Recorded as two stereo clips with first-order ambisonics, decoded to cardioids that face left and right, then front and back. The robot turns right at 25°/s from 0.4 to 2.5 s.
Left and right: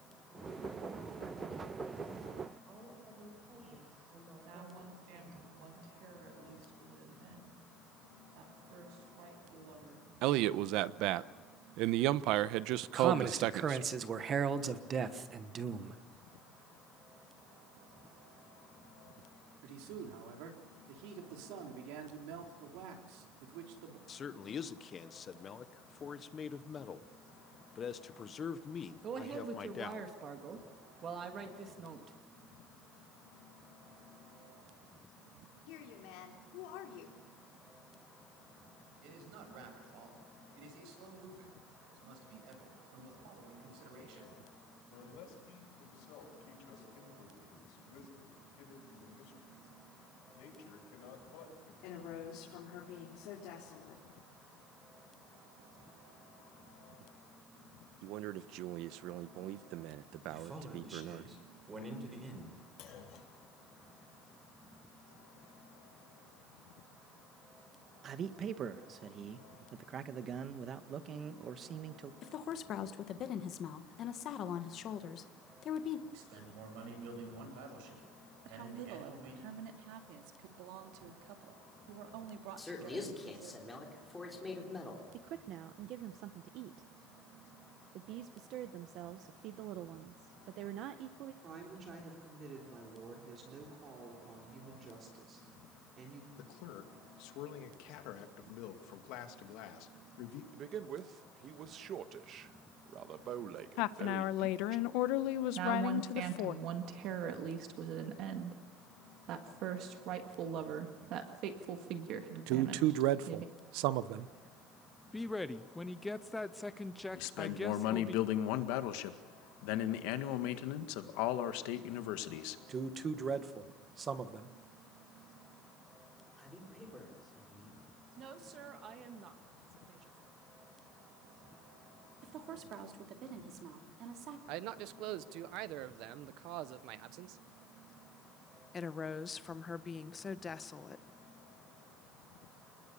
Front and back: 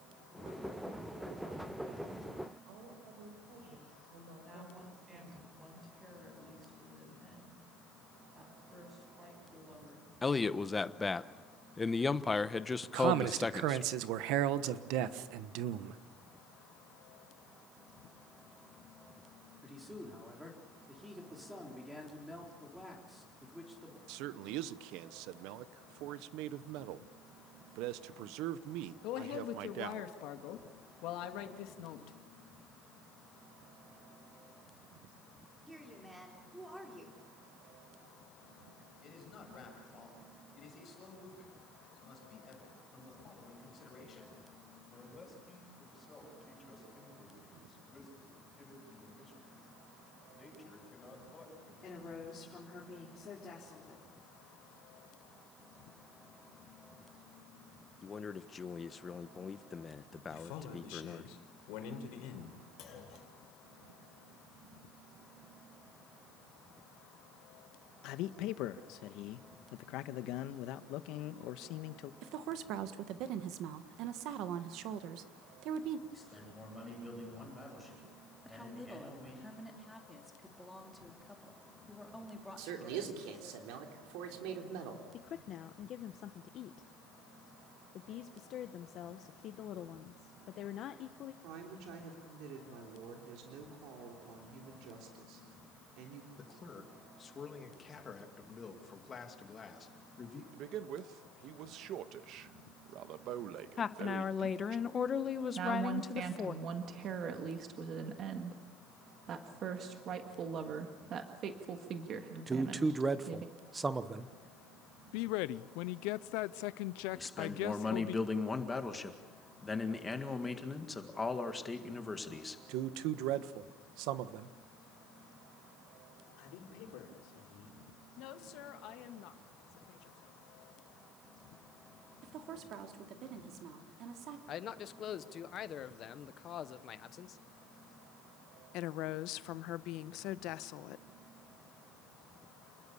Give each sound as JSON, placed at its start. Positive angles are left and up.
{"t": 2.6, "sound": "a woman speaking", "azimuth_deg": -155, "distance_m": 5.5}
{"t": 4.4, "sound": "a woman speaking", "azimuth_deg": -105, "distance_m": 9.0}
{"t": 10.2, "sound": "a man speaking", "azimuth_deg": -80, "distance_m": 0.7}
{"t": 12.8, "sound": "a man speaking", "azimuth_deg": -155, "distance_m": 1.2}
{"t": 19.6, "sound": "a man speaking", "azimuth_deg": -95, "distance_m": 4.0}
{"t": 24.1, "sound": "a man speaking", "azimuth_deg": 155, "distance_m": 1.1}
{"t": 29.0, "sound": "a man speaking", "azimuth_deg": -30, "distance_m": 2.5}
{"t": 35.7, "sound": "a woman speaking", "azimuth_deg": 95, "distance_m": 3.5}
{"t": 39.0, "sound": "a man speaking", "azimuth_deg": -65, "distance_m": 7.5}
{"t": 44.9, "sound": "a man speaking", "azimuth_deg": 80, "distance_m": 8.5}
{"t": 51.8, "sound": "a woman speaking", "azimuth_deg": 70, "distance_m": 4.0}
{"t": 58.0, "sound": "a man speaking", "azimuth_deg": -70, "distance_m": 0.8}
{"t": 60.3, "sound": "a man speaking", "azimuth_deg": -20, "distance_m": 4.5}
{"t": 62.8, "sound": "a clunk", "azimuth_deg": 50, "distance_m": 3.5}
{"t": 68.0, "sound": "a man speaking", "azimuth_deg": -30, "distance_m": 1.2}
{"t": 72.2, "sound": "a woman speaking", "azimuth_deg": 145, "distance_m": 1.4}
{"t": 76.1, "sound": "a man speaking", "azimuth_deg": -90, "distance_m": 9.5}
{"t": 78.5, "sound": "a woman speaking", "azimuth_deg": -85, "distance_m": 2.5}
{"t": 82.6, "sound": "a man speaking", "azimuth_deg": 170, "distance_m": 4.0}
{"t": 85.1, "sound": "a woman speaking", "azimuth_deg": -50, "distance_m": 0.9}
{"t": 91.4, "sound": "a woman speaking", "azimuth_deg": -150, "distance_m": 3.5}
{"t": 96.4, "sound": "a man speaking", "azimuth_deg": 70, "distance_m": 2.5}
{"t": 100.5, "sound": "a man speaking", "azimuth_deg": -140, "distance_m": 1.1}
{"t": 103.8, "sound": "a woman speaking", "azimuth_deg": 70, "distance_m": 1.1}
{"t": 105.5, "sound": "a woman speaking", "azimuth_deg": -130, "distance_m": 1.7}
{"t": 112.5, "sound": "a man speaking", "azimuth_deg": -105, "distance_m": 0.9}
{"t": 115.1, "sound": "a man speaking", "azimuth_deg": 5, "distance_m": 0.6}
{"t": 117.2, "sound": "a man speaking", "azimuth_deg": 80, "distance_m": 1.8}
{"t": 122.7, "sound": "a man speaking", "azimuth_deg": -155, "distance_m": 1.3}
{"t": 126.4, "sound": "a man speaking", "azimuth_deg": 0, "distance_m": 4.5}
{"t": 128.2, "sound": "a woman speaking", "azimuth_deg": -35, "distance_m": 2.5}
{"t": 132.2, "sound": "a woman speaking", "azimuth_deg": -135, "distance_m": 3.0}
{"t": 134.5, "sound": "a man speaking", "azimuth_deg": -60, "distance_m": 0.9}
{"t": 138.7, "sound": "a woman speaking", "azimuth_deg": 20, "distance_m": 0.7}